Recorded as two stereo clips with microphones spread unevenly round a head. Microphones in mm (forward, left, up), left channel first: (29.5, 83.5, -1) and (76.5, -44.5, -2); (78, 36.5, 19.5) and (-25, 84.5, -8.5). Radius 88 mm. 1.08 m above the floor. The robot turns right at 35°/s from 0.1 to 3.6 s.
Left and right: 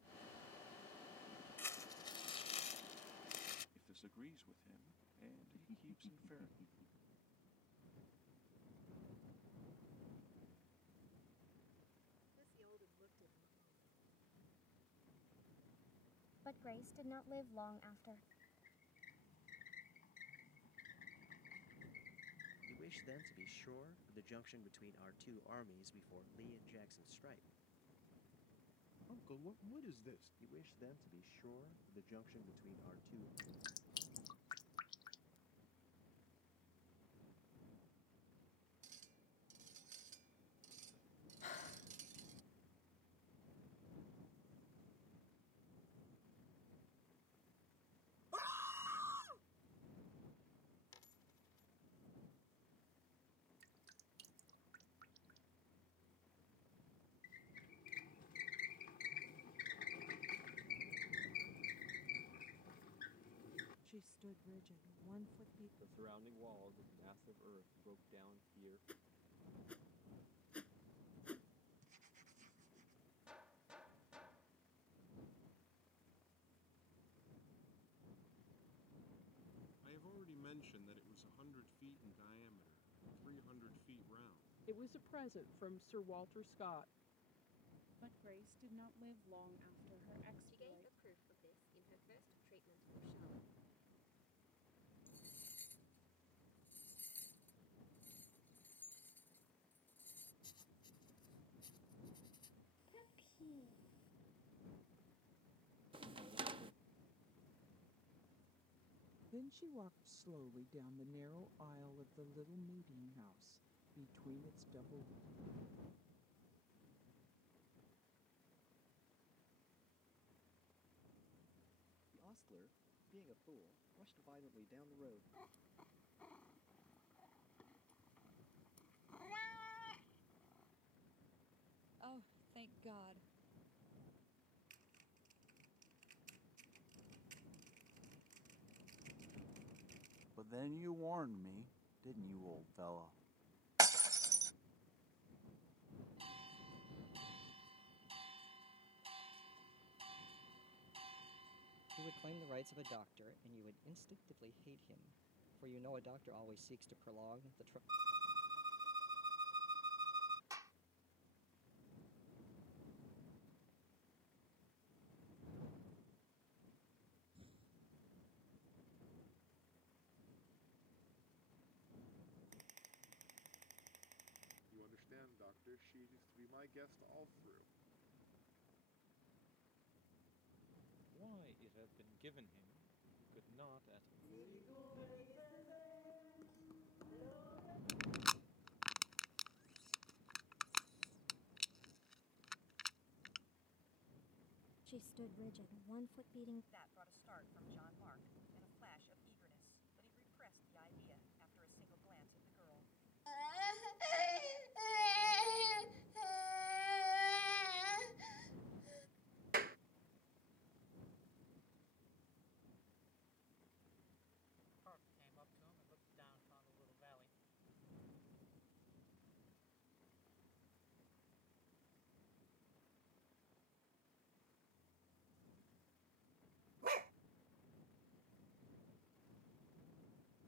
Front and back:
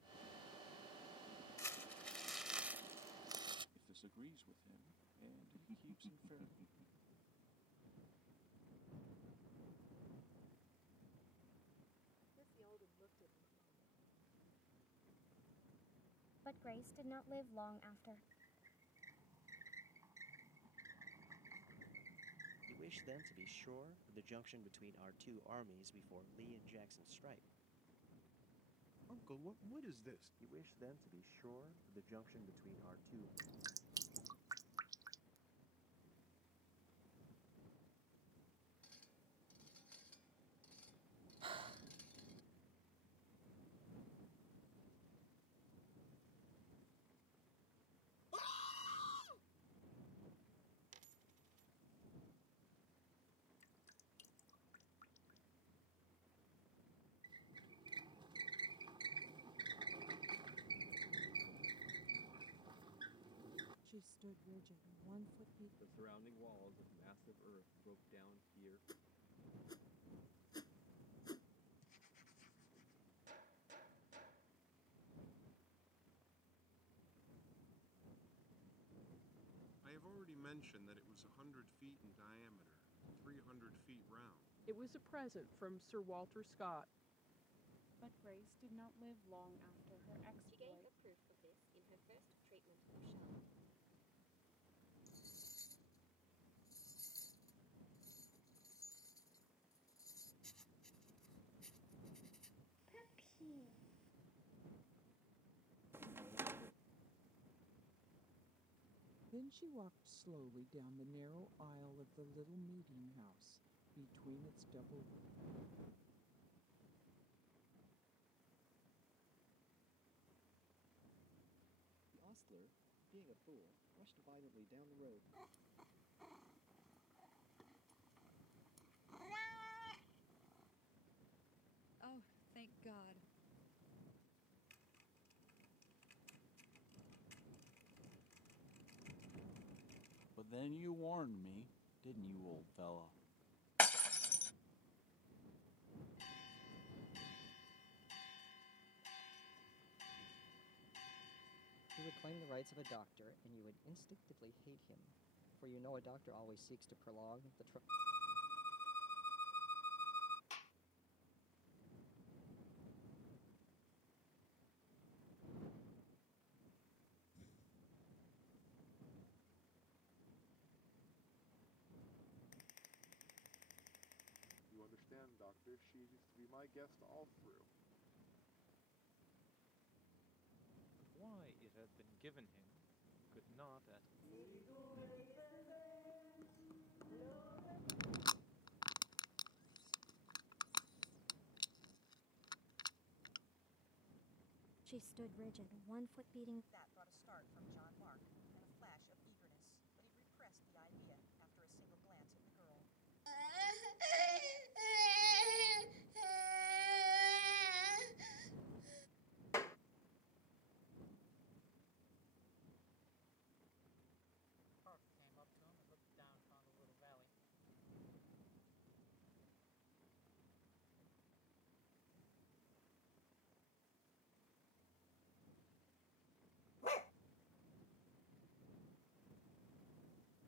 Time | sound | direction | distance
1.6 | crumpling | 35° left | ?
3.8 | a man speaking | 155° right | ?
5.5 | laughter | 80° left | ?
12.4 | a woman speaking | 95° right | ?
16.4 | a woman speaking | 40° left | ?
18.3 | a squeak | 90° left | ?
22.7 | a man speaking | 140° left | ?
29.1 | a man speaking | 75° left | ?
30.4 | a man speaking | 95° left | ?
33.4 | dripping | 160° left | ?
38.8 | a clink | 95° right | ?
41.4 | breathing | 150° left | ?
48.3 | a scream | straight ahead | ?
50.9 | a dropped coin | 170° left | ?
53.6 | dripping | 80° right | ?
57.2 | a squeak | 100° left | ?
63.9 | a woman speaking | 155° right | ?
65.8 | a man speaking | 25° right | ?
68.9 | a whoosh | 30° left | ?
71.8 | writing | 55° right | ?
73.3 | a gunshot | 155° right | ?
79.8 | a man speaking | 70° left | ?
84.7 | a woman speaking | 65° left | ?
88.0 | a woman speaking | 120° right | ?
90.5 | a woman speaking | 130° left | ?
95.1 | cutlery clinking | 35° left | ?
100.4 | writing | 55° left | ?
102.8 | a child speaking | 55° left | ?
105.9 | a crack | 120° right | ?
109.3 | a woman speaking | 145° right | ?
122.1 | a man speaking | 155° right | ?
125.3 | a cat meowing | 40° left | ?
132.0 | a woman speaking | 25° right | ?
134.7 | typing on a keyboard | 90° right | ?
140.4 | a man speaking | 15° right | ?
143.8 | breaking glass | 40° right | ?
146.2 | a bell | 25° right | ?
152.0 | a man speaking | 85° right | ?
157.9 | a violin | 35° right | ?
160.5 | a gunshot | 5° right | ?
167.3 | an explosion | 20° right | ?
172.5 | a rattle | 40° right | ?
174.7 | a man speaking | 95° right | ?
181.0 | a man speaking | 125° right | ?
184.2 | laughter | 45° left | ?
187.9 | crushing | 25° left | ?
194.9 | a woman speaking | 90° left | ?
196.7 | a man speaking | 35° left | ?
203.3 | a baby crying | 170° right | ?
209.5 | a clap | 105° right | ?
214.8 | a man speaking | 30° left | ?
226.8 | a dog barking | 65° right | ?